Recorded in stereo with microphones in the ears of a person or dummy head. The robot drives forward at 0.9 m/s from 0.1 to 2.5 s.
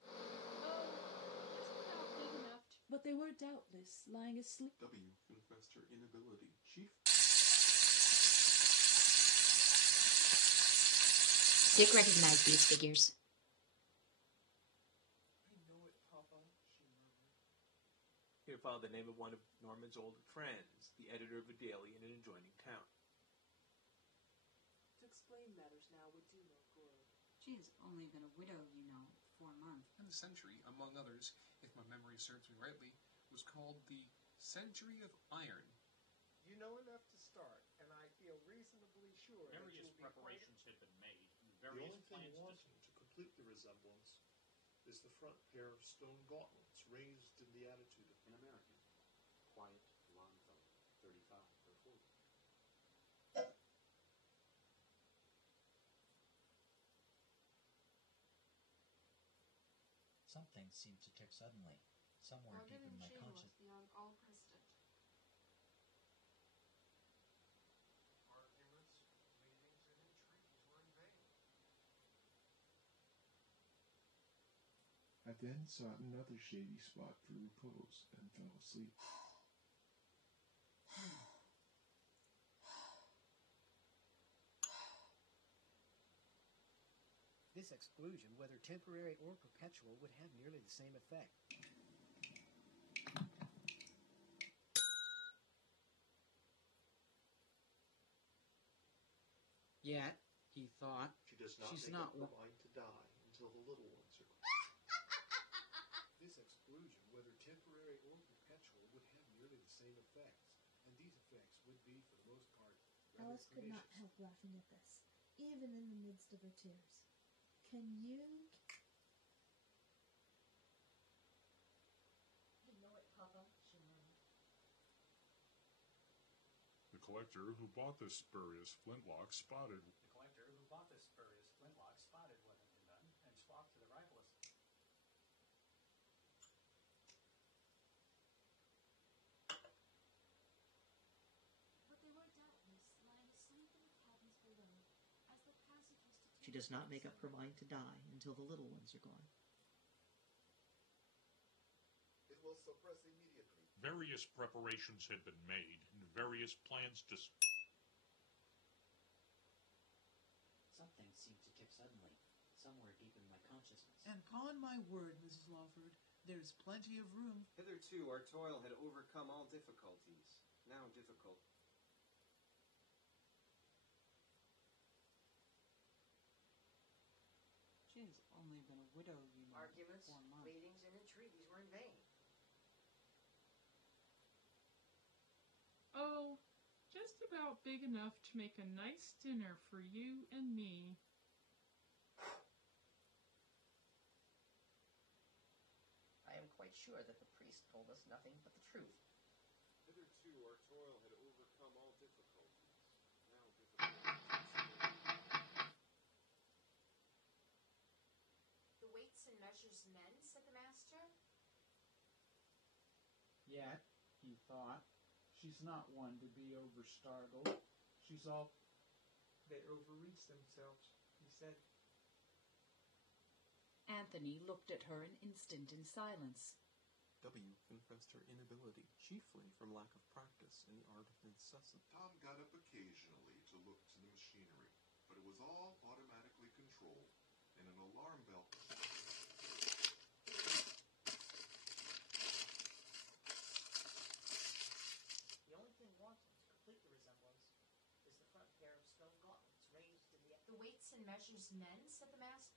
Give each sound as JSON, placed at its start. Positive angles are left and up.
{"t": 0.6, "sound": "a woman speaking", "side_deg": 50, "distance_m": 1.2}
{"t": 2.9, "sound": "a woman speaking", "side_deg": 35, "distance_m": 0.6}
{"t": 4.8, "sound": "a man speaking", "side_deg": 15, "distance_m": 2.5}
{"t": 7.1, "sound": "frying", "side_deg": -50, "distance_m": 0.6}
{"t": 11.8, "sound": "a woman speaking", "side_deg": 70, "distance_m": 0.7}
{"t": 15.4, "sound": "a woman speaking", "side_deg": 55, "distance_m": 2.0}
{"t": 18.5, "sound": "a man speaking", "side_deg": 15, "distance_m": 1.1}
{"t": 25.0, "sound": "a woman speaking", "side_deg": 35, "distance_m": 2.5}
{"t": 27.4, "sound": "a woman speaking", "side_deg": 65, "distance_m": 2.0}
{"t": 30.0, "sound": "a man speaking", "side_deg": 75, "distance_m": 1.2}
{"t": 36.4, "sound": "a woman speaking", "side_deg": 10, "distance_m": 2.0}
{"t": 39.5, "sound": "a man speaking", "side_deg": 25, "distance_m": 1.3}
{"t": 41.7, "sound": "a man speaking", "side_deg": 45, "distance_m": 1.8}
{"t": 48.2, "sound": "a man speaking", "side_deg": 30, "distance_m": 2.5}
{"t": 53.4, "sound": "a cowbell", "side_deg": -50, "distance_m": 1.6}
{"t": 60.3, "sound": "a man speaking", "side_deg": 35, "distance_m": 0.8}
{"t": 62.5, "sound": "a woman speaking", "side_deg": 15, "distance_m": 5.0}
{"t": 68.3, "sound": "a man speaking", "side_deg": 10, "distance_m": 5.0}
{"t": 75.2, "sound": "a man speaking", "side_deg": -50, "distance_m": 1.3}
{"t": 79.0, "sound": "breathing", "side_deg": 75, "distance_m": 1.4}
{"t": 84.6, "sound": "dishes clattering", "side_deg": 65, "distance_m": 0.6}
{"t": 87.5, "sound": "a man speaking", "side_deg": -45, "distance_m": 0.5}
{"t": 91.5, "sound": "dripping", "side_deg": 50, "distance_m": 1.0}
{"t": 94.8, "sound": "a buzzer", "side_deg": 50, "distance_m": 0.7}
{"t": 99.8, "sound": "a woman speaking", "side_deg": 65, "distance_m": 0.8}
{"t": 101.3, "sound": "a man speaking", "side_deg": -40, "distance_m": 3.0}
{"t": 104.4, "sound": "a giggle", "side_deg": 70, "distance_m": 1.1}
{"t": 106.2, "sound": "a man speaking", "side_deg": 50, "distance_m": 1.8}
{"t": 113.2, "sound": "a woman speaking", "side_deg": -50, "distance_m": 1.9}
{"t": 118.7, "sound": "a finger snap", "side_deg": -10, "distance_m": 1.9}
{"t": 122.6, "sound": "a woman speaking", "side_deg": -35, "distance_m": 3.5}
{"t": 126.9, "sound": "a man speaking", "side_deg": 65, "distance_m": 0.8}
{"t": 130.0, "sound": "a man speaking", "side_deg": -10, "distance_m": 4.0}
{"t": 134.4, "sound": "a finger snap", "side_deg": 10, "distance_m": 5.0}
{"t": 136.4, "sound": "dishes clattering", "side_deg": 50, "distance_m": 2.0}
{"t": 141.9, "sound": "a woman speaking", "side_deg": -35, "distance_m": 3.0}
{"t": 146.4, "sound": "a man speaking", "side_deg": -40, "distance_m": 0.6}
{"t": 152.3, "sound": "a man speaking", "side_deg": 0, "distance_m": 4.0}
{"t": 153.8, "sound": "a man speaking", "side_deg": 60, "distance_m": 0.8}
{"t": 157.4, "sound": "a bell", "side_deg": 55, "distance_m": 0.5}
{"t": 160.7, "sound": "a man speaking", "side_deg": 35, "distance_m": 2.5}
{"t": 164.1, "sound": "a woman speaking", "side_deg": 80, "distance_m": 1.2}
{"t": 167.6, "sound": "a man speaking", "side_deg": 15, "distance_m": 2.5}
{"t": 177.9, "sound": "a woman speaking", "side_deg": 25, "distance_m": 0.9}
{"t": 179.5, "sound": "a man speaking", "side_deg": 0, "distance_m": 2.5}
{"t": 185.9, "sound": "a woman speaking", "side_deg": -55, "distance_m": 0.7}
{"t": 192.2, "sound": "breathing", "side_deg": -15, "distance_m": 3.0}
{"t": 196.2, "sound": "a man speaking", "side_deg": -25, "distance_m": 1.7}
{"t": 199.9, "sound": "a man speaking", "side_deg": 25, "distance_m": 3.5}
{"t": 203.8, "sound": "ticking", "side_deg": 15, "distance_m": 0.9}
{"t": 208.8, "sound": "a woman speaking", "side_deg": -15, "distance_m": 3.5}
{"t": 213.5, "sound": "a woman speaking", "side_deg": -20, "distance_m": 1.7}
{"t": 217.4, "sound": "hammering", "side_deg": 15, "distance_m": 3.0}
{"t": 219.5, "sound": "a woman speaking", "side_deg": -10, "distance_m": 3.0}
{"t": 223.9, "sound": "a woman speaking", "side_deg": 25, "distance_m": 0.6}
{"t": 227.2, "sound": "a man speaking", "side_deg": -15, "distance_m": 1.0}
{"t": 231.9, "sound": "a man speaking", "side_deg": 55, "distance_m": 3.0}
{"t": 238.5, "sound": "crumpling", "side_deg": 75, "distance_m": 0.7}
{"t": 245.5, "sound": "a man speaking", "side_deg": -5, "distance_m": 2.5}
{"t": 250.5, "sound": "a woman speaking", "side_deg": -20, "distance_m": 3.0}